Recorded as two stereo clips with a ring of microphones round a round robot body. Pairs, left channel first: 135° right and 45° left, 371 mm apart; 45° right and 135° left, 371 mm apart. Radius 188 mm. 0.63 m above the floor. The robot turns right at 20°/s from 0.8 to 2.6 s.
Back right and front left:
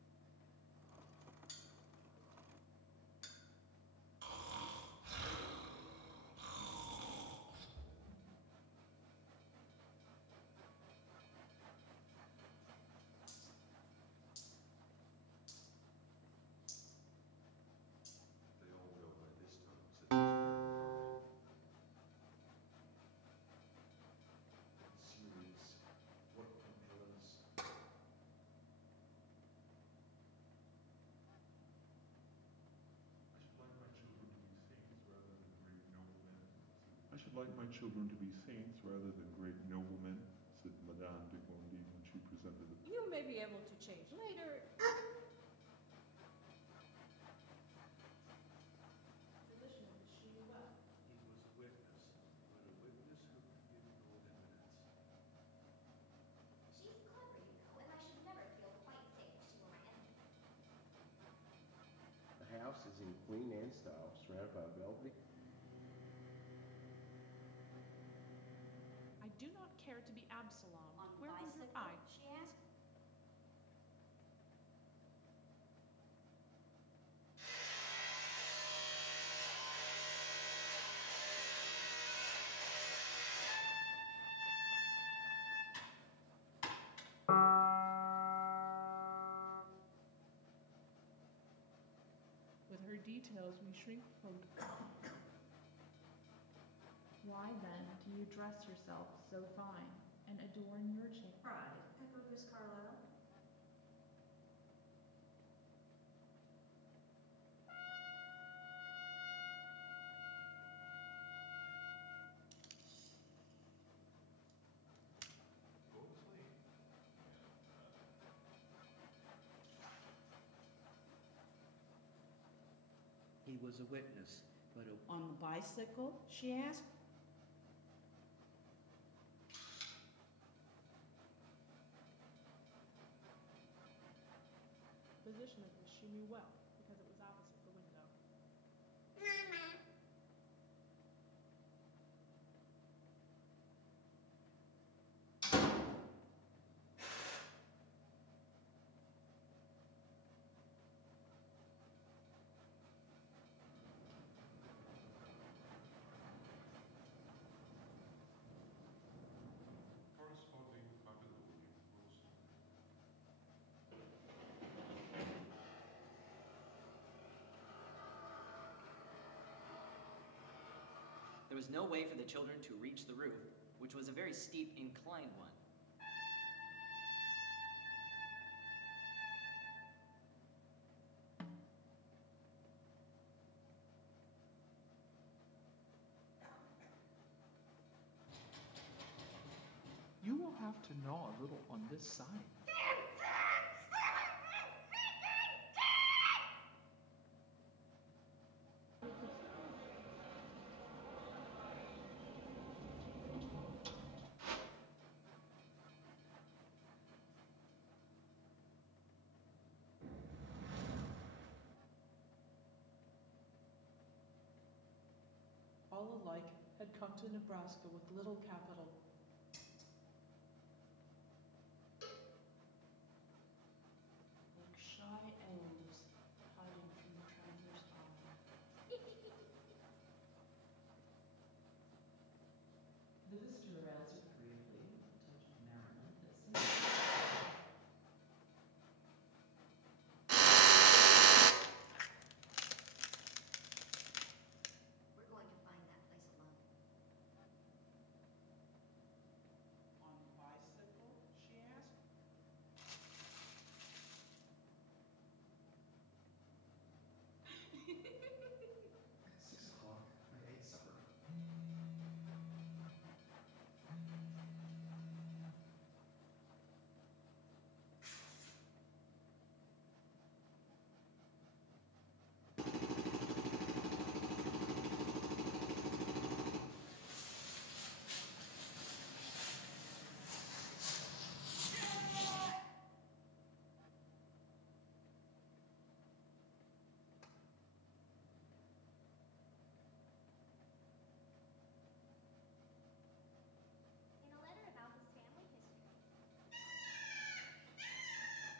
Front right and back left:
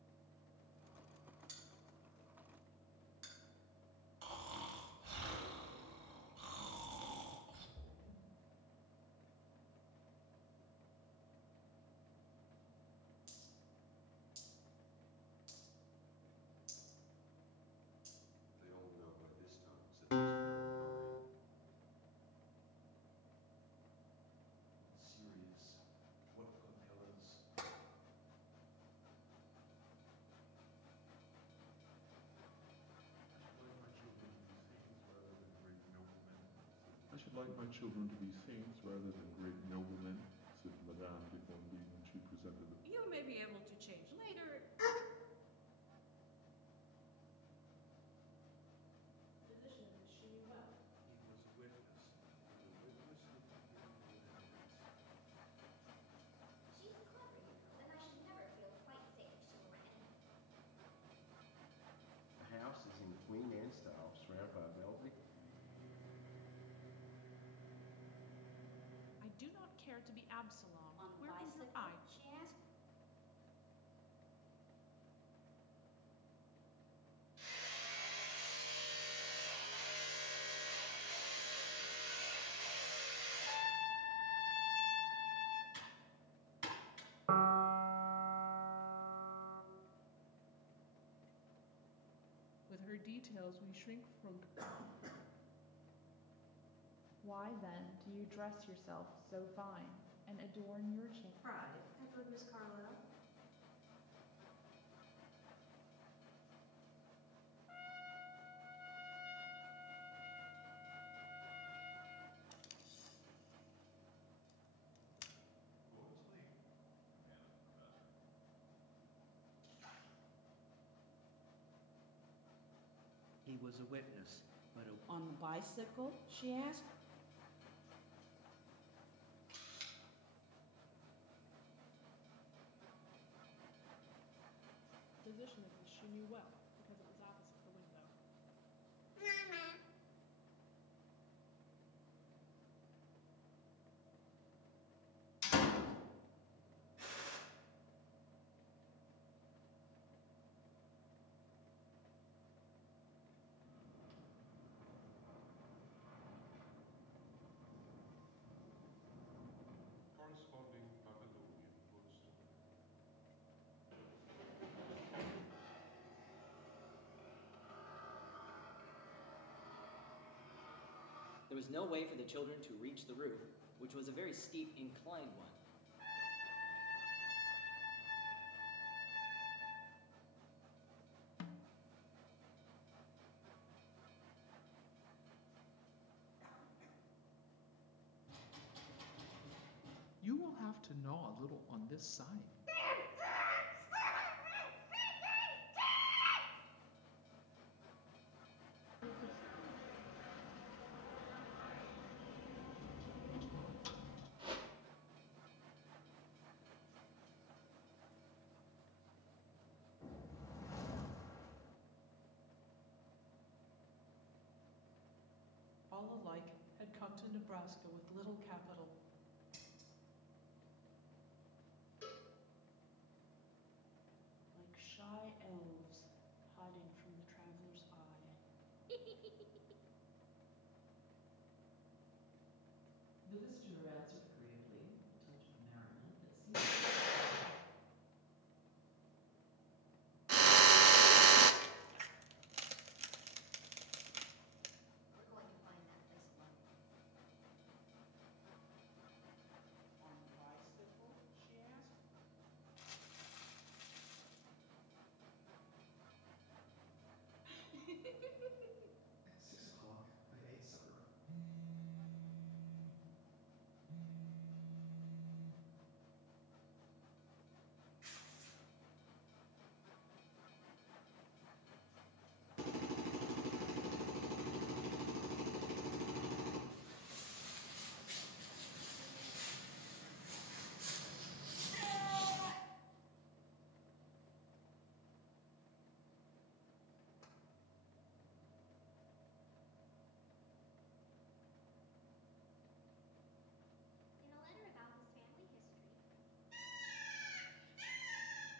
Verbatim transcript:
I should like my children to be saints rather than great noblemen, said Madame de Gondy when she presented them. You may be able to change later. Physician, she what? He was a witness, but a witness who could give no evidence. She's clever, you know, and I should never feel quite safe if she were my enemy. The house is in Queen Anne style, surrounded by velvet. I do not care to be Absalom. On Where bicycle, would I? She asked. With her details, we shrink from... Why, then, do you dress yourself so fine and adorn your ship? Pride, echoed Miss Carlyle. Go to sleep. He was a witness, but a... On the bicycle, she asked. Position of this she knew well, because it was opposite the window. Mama. Corresponding Babylonian console. There was no way for the children to reach the roof, which was a very steep, inclined one. You will have to gnaw a little on this side. All alike had come to Nebraska with little capital. Like shy elves hiding from the traveler's eye. The visitor answered gravely, with a touch of merriment that seemed... We're going to find that place alone. On the bicycle, she asked. Six o'clock. I ate supper.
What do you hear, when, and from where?
1.5 s a bell: 170° left, 3 m; by 3.4 s 170° right, 3 m
4.2 s snoring: 110° left, 1.8 m
7.8 s a splash: 65° left, 1.9 m
13.3 s a dropped coin: straight behind, 4.5 m
18.6 s a man speaking: 170° left, 3.5 m
20.1 s a guitar: 15° left, 0.8 m
24.8 s a man speaking: 95° left, 2 m
27.6 s tapping: 110° left, 3 m
33.3 s a man speaking: 105° left, 3.5 m
37.1 s a man speaking: 85° left, 1.1 m
42.9 s a woman speaking: 120° left, 1.0 m
44.8 s a gasp: straight ahead, 0.9 m
49.4 s a woman speaking: 150° left, 4 m
51.1 s a man speaking: 170° right, 2.5 m
56.7 s a woman speaking: 165° right, 2.5 m
62.4 s a man speaking: 55° right, 1.0 m
65.2 s a microwave: 165° right, 4 m
69.2 s a woman speaking: 45° right, 0.6 m
71.0 s a woman speaking: 60° left, 1.9 m
77.4 s hammering: 140° left, 3 m
83.5 s a trumpet: 80° right, 1.3 m
85.7 s typing on a keyboard: 165° right, 3 m
87.3 s a piano: straight behind, 0.8 m
92.7 s a woman speaking: 5° right, 0.6 m
94.6 s a cough: 150° right, 1.8 m
97.2 s a woman speaking: 130° right, 0.8 m
101.4 s a woman speaking: straight behind, 6 m
107.7 s a trumpet: 140° right, 0.7 m
112.5 s tape being pulled: 10° right, 0.8 m
115.9 s a man speaking: straight behind, 4 m
119.6 s a splash: 165° left, 5.5 m
123.5 s a man speaking: 105° left, 0.8 m
125.1 s a woman speaking: 170° right, 0.7 m
129.5 s a camera shutter: 170° left, 3 m
135.2 s a woman speaking: 10° right, 0.5 m
139.2 s a child speaking: 90° right, 0.9 m
145.4 s a door slam: 60° right, 1.4 m
147.0 s a gunshot: 160° left, 4.5 m
153.6 s snoring: 100° left, 3.5 m
160.1 s a man speaking: 105° left, 4 m
163.9 s running footsteps: 125° left, 4.5 m; by 165.4 s 115° left, 3 m
165.5 s a zipper: 130° right, 2.5 m
171.5 s a man speaking: 30° left, 0.9 m
176.0 s a trumpet: 175° left, 4.5 m
181.4 s a snare drum: 50° right, 0.5 m
186.4 s a cough: 150° right, 4 m
188.3 s a rattle: 170° right, 3 m
190.2 s a woman speaking: 50° right, 0.6 m
192.7 s a scream: 35° left, 1.5 m
199.0 s a sliding door: 20° right, 0.7 m
204.4 s a whoosh: 65° left, 1.1 m
210.0 s a whoosh: 30° left, 0.5 m
215.9 s a woman speaking: 120° left, 1.4 m
219.5 s scissors: 175° left, 6 m
222.0 s a cowbell: 130° right, 1.8 m
224.5 s a woman speaking: 130° right, 1.5 m
228.9 s a giggle: 140° left, 0.7 m
233.2 s a woman speaking: 150° right, 4 m
236.5 s an explosion: 110° right, 1.7 m
240.3 s a drill: 90° left, 0.7 m
241.6 s a crack: 165° right, 0.5 m
245.1 s a woman speaking: 170° left, 3.5 m
250.0 s a woman speaking: 135° left, 4 m
252.8 s crumpling: 85° right, 1.2 m
257.4 s laughter: 85° left, 1.5 m
259.2 s a man speaking: 145° left, 4 m
261.3 s a phone buzzing: 135° left, 3 m
268.0 s tearing paper: 165° left, 2.5 m
272.6 s a drill: 135° left, 4.5 m
276.7 s footsteps: 160° right, 4.5 m; by 282.5 s 65° left, 0.6 m
281.5 s a shout: 90° left, 2 m
287.2 s tapping: 125° right, 2.5 m
294.2 s a woman speaking: 135° right, 2.5 m
296.5 s a bird: 165° left, 5.5 m